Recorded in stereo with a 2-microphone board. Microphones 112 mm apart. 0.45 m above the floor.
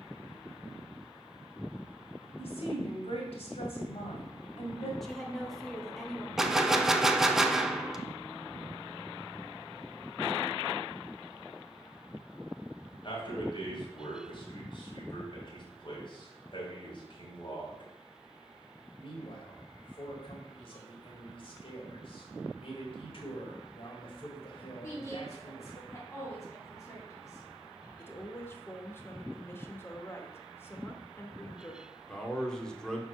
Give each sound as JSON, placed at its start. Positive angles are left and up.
{"t": 2.4, "sound": "a woman speaking", "side_deg": 65, "distance_m": 2.0}
{"t": 5.0, "sound": "a woman speaking", "side_deg": 0, "distance_m": 1.3}
{"t": 6.4, "sound": "a gunshot", "side_deg": -5, "distance_m": 0.5}
{"t": 13.0, "sound": "a man speaking", "side_deg": 45, "distance_m": 3.0}
{"t": 19.0, "sound": "a man speaking", "side_deg": 55, "distance_m": 2.0}
{"t": 24.8, "sound": "a woman speaking", "side_deg": 25, "distance_m": 3.0}
{"t": 28.0, "sound": "a woman speaking", "side_deg": 20, "distance_m": 0.9}
{"t": 32.1, "sound": "a man speaking", "side_deg": 5, "distance_m": 1.1}